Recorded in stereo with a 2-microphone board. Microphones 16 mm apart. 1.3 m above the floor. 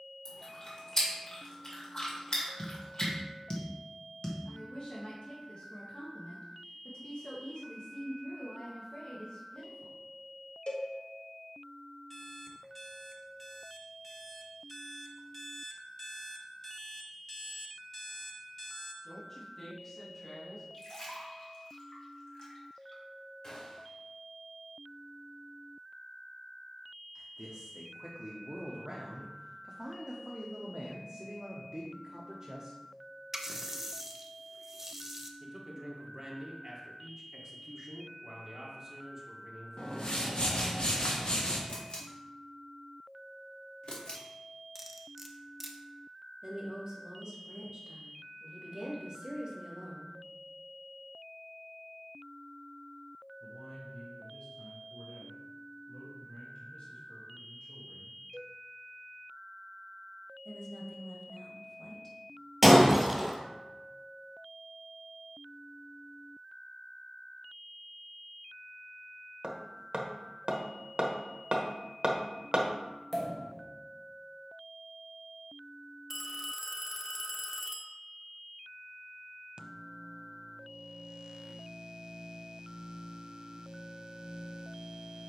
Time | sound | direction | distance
0.2 | chewing | 45° left (ahead or behind) | 2 m
2.6 | tapping | 45° left (ahead or behind) | 1.4 m
4.5 | a woman speaking | 65° left (ahead or behind) | 1.4 m
10.7 | a cowbell | 70° left (ahead or behind) | 1.2 m
12.1 | an alarm clock | 10° left (ahead or behind) | 0.8 m
19.0 | a woman speaking | 30° left (ahead or behind) | 1.8 m
20.7 | a splash | 30° left (ahead or behind) | 1.5 m
23.4 | a gunshot | 40° left (ahead or behind) | 1.6 m
27.1 | a man speaking | 35° right (ahead or behind) | 0.8 m
33.3 | a running tap | 15° right (ahead or behind) | 0.6 m
35.4 | a man speaking | 25° right (ahead or behind) | 1.7 m
39.8 | a whoosh | 70° left (ahead or behind) | 1.4 m
41.7 | a camera shutter | 50° left (ahead or behind) | 1.8 m
44.8 | cutlery clinking | 10° right (ahead or behind) | 0.8 m
46.4 | a woman speaking | 45° right (ahead or behind) | 1.4 m
53.4 | a man speaking | 70° left (ahead or behind) | 1.3 m
58.3 | a cowbell | 45° left (ahead or behind) | 0.9 m
60.5 | a woman speaking | 30° left (ahead or behind) | 1.8 m
62.6 | breaking glass | 5° right (ahead or behind) | 1.3 m
69.4 | hammering | 55° right (ahead or behind) | 1.0 m
73.1 | a pop | 15° left (ahead or behind) | 1.1 m
76.1 | a phone ringing | 5° right (ahead or behind) | 0.7 m
79.6 | a microwave | 50° right (ahead or behind) | 0.6 m